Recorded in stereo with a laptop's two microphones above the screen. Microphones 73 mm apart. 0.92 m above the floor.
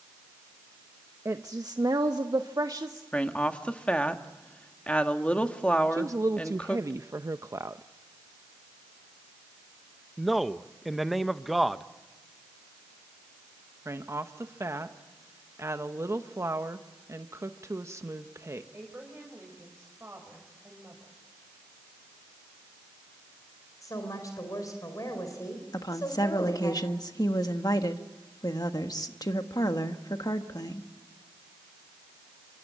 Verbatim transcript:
It just smells of the freshest. Drain off the fat, add a little flour, Seems a little and too cook. heavy for her cloud. No, in the name of God. Drain off the fat, add a little flour, and cook to a smooth paste. Abraham Lincoln's father and mother. So much the worse for wear was he. Upon so several occasions he was invited, with others, to her parlor for card playing.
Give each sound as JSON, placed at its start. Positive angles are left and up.
{"t": 1.2, "sound": "a woman speaking", "side_deg": -40, "distance_m": 0.9}
{"t": 3.1, "sound": "a woman speaking", "side_deg": 15, "distance_m": 1.9}
{"t": 5.9, "sound": "a woman speaking", "side_deg": -45, "distance_m": 0.5}
{"t": 10.2, "sound": "a man speaking", "side_deg": 0, "distance_m": 0.6}
{"t": 13.8, "sound": "a woman speaking", "side_deg": -40, "distance_m": 1.0}
{"t": 18.7, "sound": "a woman speaking", "side_deg": -25, "distance_m": 5.0}
{"t": 23.8, "sound": "a woman speaking", "side_deg": 55, "distance_m": 4.0}
{"t": 25.7, "sound": "a woman speaking", "side_deg": 60, "distance_m": 1.5}